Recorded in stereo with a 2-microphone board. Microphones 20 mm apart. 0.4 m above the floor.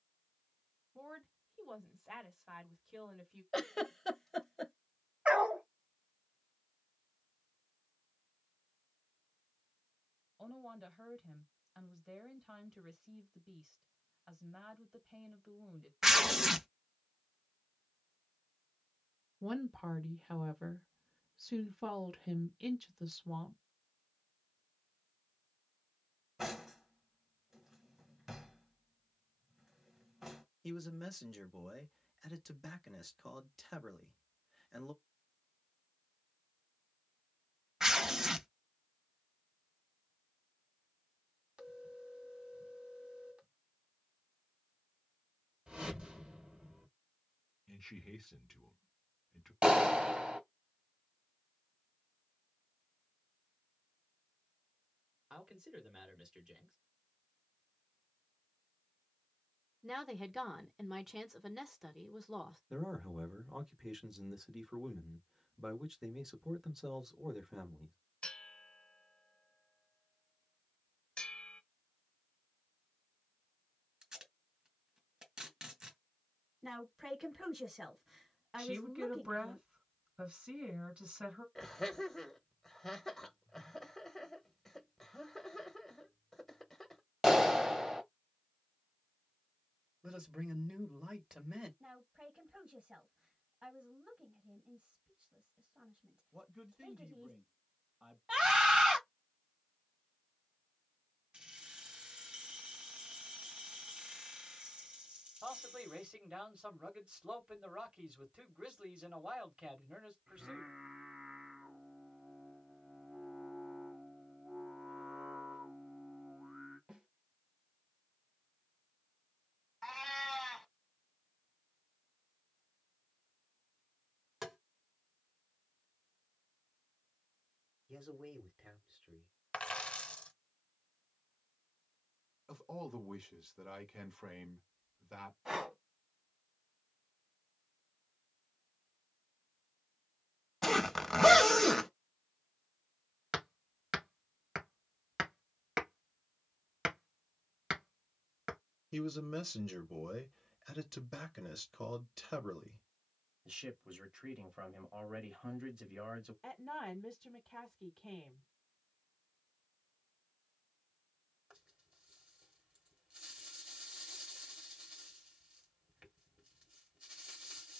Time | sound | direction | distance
0.9 | a woman speaking | 20° right (ahead or behind) | 1.1 m
3.5 | a giggle | 15° left (ahead or behind) | 0.6 m
5.2 | a dog barking | 75° right (ahead or behind) | 0.8 m
10.4 | a woman speaking | 20° right (ahead or behind) | 1.5 m
16.0 | tearing paper | 25° right (ahead or behind) | 0.5 m
19.4 | a woman speaking | 15° right (ahead or behind) | 0.9 m
26.4 | cutlery clinking | 15° right (ahead or behind) | 1.2 m
30.6 | a man speaking | 5° left (ahead or behind) | 0.9 m
37.8 | tearing paper | 30° right (ahead or behind) | 0.6 m
41.6 | a phone ringing | 55° right (ahead or behind) | 1.7 m
45.7 | a whoosh | 50° right (ahead or behind) | 1.7 m
47.7 | a man speaking | 5° left (ahead or behind) | 1.5 m
49.6 | a clap | 55° right (ahead or behind) | 2.5 m
55.3 | a man speaking | 35° right (ahead or behind) | 1.7 m
59.8 | a woman speaking | 10° right (ahead or behind) | 0.9 m
62.7 | a man speaking | 20° right (ahead or behind) | 1.0 m
68.2 | a bell | 55° left (ahead or behind) | 1.0 m
74.0 | tape being pulled | 35° right (ahead or behind) | 2 m
76.6 | a woman speaking | 15° right (ahead or behind) | 1.7 m
78.6 | a woman speaking | 55° right (ahead or behind) | 2.5 m
81.5 | laughter | 10° left (ahead or behind) | 1.0 m
87.2 | a clap | 20° right (ahead or behind) | 1.3 m
90.0 | a man speaking | 45° right (ahead or behind) | 2 m
91.8 | a woman speaking | 60° right (ahead or behind) | 1.8 m
96.3 | a man speaking | 25° right (ahead or behind) | 1.8 m
98.3 | a scream | 50° right (ahead or behind) | 2.5 m
101.3 | keys jangling | 60° right (ahead or behind) | 1.4 m
105.4 | a man speaking | 50° right (ahead or behind) | 2 m
110.3 | singing | 40° right (ahead or behind) | 1.9 m
116.9 | a snare drum | 45° right (ahead or behind) | 2.5 m
119.8 | a cat meowing | 5° left (ahead or behind) | 1.2 m
124.4 | tapping | 10° right (ahead or behind) | 1.6 m
127.9 | a man speaking | 45° right (ahead or behind) | 2 m
129.5 | a dropped coin | 80° left | 0.9 m
132.5 | a man speaking | 25° right (ahead or behind) | 0.8 m
135.4 | breathing | 25° right (ahead or behind) | 1.5 m
140.6 | a zipper | 10° left (ahead or behind) | 0.5 m
143.3 | hammering | 35° right (ahead or behind) | 1.6 m
148.9 | a man speaking | 10° right (ahead or behind) | 1.1 m
153.4 | a man speaking | 45° right (ahead or behind) | 1.5 m
156.4 | a woman speaking | 15° left (ahead or behind) | 1.2 m
161.5 | a rattle | 55° right (ahead or behind) | 2 m